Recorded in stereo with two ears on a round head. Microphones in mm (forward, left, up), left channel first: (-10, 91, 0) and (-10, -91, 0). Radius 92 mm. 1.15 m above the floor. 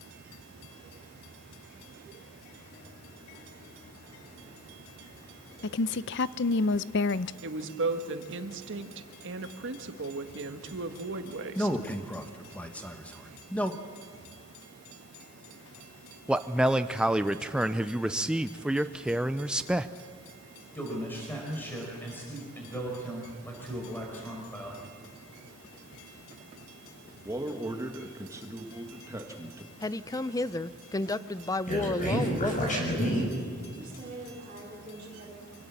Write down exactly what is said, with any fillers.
I can see Captain Nemo's bearing. It was both an instinct and a principle with him to avoid waste. No, Pencroft, replied Cyrus Harding. No. What melancholy return have you received for your care and respect? Gilgamesh sat in the ship, and sleep enveloped him like to a black storm cloud. Waller ordered a considerable detachment. Had he come hither, conducted by war alone, what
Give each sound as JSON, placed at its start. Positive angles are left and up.
{"t": 5.6, "sound": "a woman speaking", "side_deg": 55, "distance_m": 0.5}
{"t": 7.4, "sound": "a woman speaking", "side_deg": -65, "distance_m": 1.6}
{"t": 11.6, "sound": "a man speaking", "side_deg": 5, "distance_m": 1.3}
{"t": 16.3, "sound": "a man speaking", "side_deg": -5, "distance_m": 0.6}
{"t": 20.8, "sound": "a man speaking", "side_deg": 10, "distance_m": 4.5}
{"t": 27.2, "sound": "a man speaking", "side_deg": -15, "distance_m": 1.7}
{"t": 29.8, "sound": "a woman speaking", "side_deg": 20, "distance_m": 0.5}
{"t": 31.7, "sound": "a man speaking", "side_deg": 40, "distance_m": 7.5}
{"t": 33.7, "sound": "a woman speaking", "side_deg": -35, "distance_m": 4.0}